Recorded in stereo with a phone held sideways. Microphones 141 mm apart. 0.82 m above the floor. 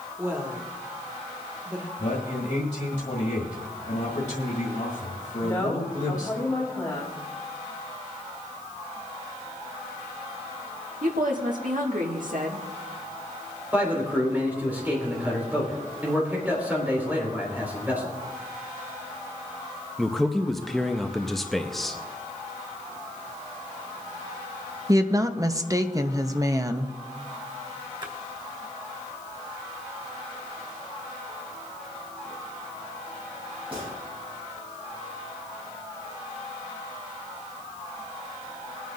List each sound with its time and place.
0.2 s a woman speaking: 15° right (ahead or behind), 1.9 m
2.0 s a man speaking: 60° left (ahead or behind), 1.9 m
5.4 s a woman speaking: 10° left (ahead or behind), 5.5 m
11.0 s a woman speaking: 70° right (ahead or behind), 1.8 m
13.7 s a man speaking: 10° right (ahead or behind), 4 m
20.0 s a man speaking: centre (ahead or behind), 0.7 m
24.9 s a woman speaking: 25° right (ahead or behind), 0.7 m
28.0 s a splash: 35° right (ahead or behind), 1.6 m
33.7 s a gunshot: 40° right (ahead or behind), 6 m